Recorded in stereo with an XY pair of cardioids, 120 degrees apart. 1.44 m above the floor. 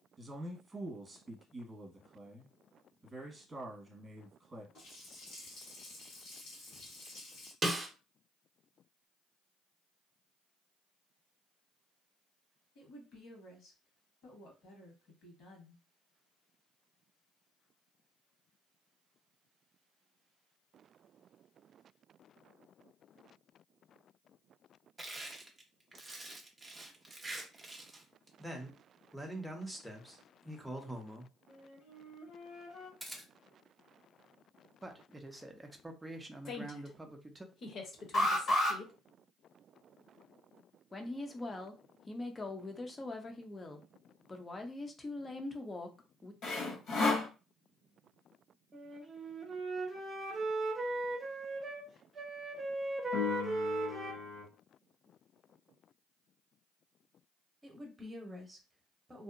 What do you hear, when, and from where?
0.2 s a man speaking: 20° right, 1.2 m
4.8 s a running tap: 70° left, 1.5 m
7.6 s a snare drum: 20° right, 0.8 m
12.8 s a woman speaking: 70° left, 1.4 m
25.0 s crushing: 20° right, 0.8 m
28.4 s a man speaking: straight ahead, 0.8 m
31.5 s a flute: 60° left, 1.2 m
33.0 s a camera shutter: straight ahead, 0.8 m
34.8 s a man speaking: 15° right, 0.6 m
36.5 s a woman speaking: 50° left, 0.9 m
38.1 s an alarm: 60° left, 1.1 m
40.9 s a woman speaking: 20° left, 0.6 m
46.4 s sawing: 60° left, 1.2 m
48.7 s a flute: 30° right, 0.8 m
53.1 s a piano: 65° left, 1.2 m
57.6 s a woman speaking: 15° right, 1.1 m